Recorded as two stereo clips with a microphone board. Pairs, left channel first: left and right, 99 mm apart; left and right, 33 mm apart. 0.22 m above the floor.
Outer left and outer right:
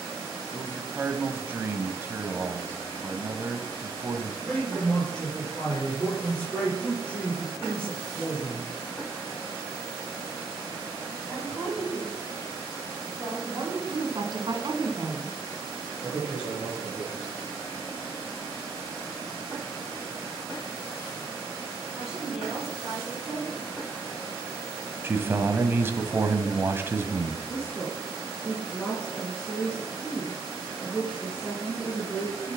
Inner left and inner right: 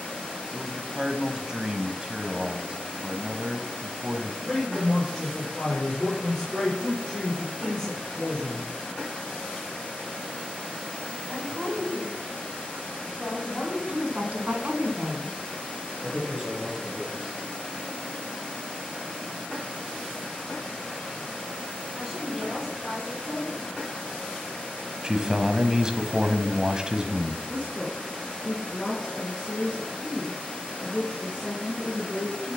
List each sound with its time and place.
0.5 s a man speaking: 25° right (ahead or behind), 1.3 m
4.4 s a man speaking: 10° left (ahead or behind), 6 m
11.3 s a woman speaking: 15° right (ahead or behind), 7.5 m
13.9 s a woman speaking: 45° right (ahead or behind), 2 m
16.0 s a man speaking: 15° right (ahead or behind), 5.5 m
21.9 s a woman speaking: 5° right (ahead or behind), 7 m
25.0 s a man speaking: 25° right (ahead or behind), 1.2 m
27.5 s a woman speaking: 10° left (ahead or behind), 2.5 m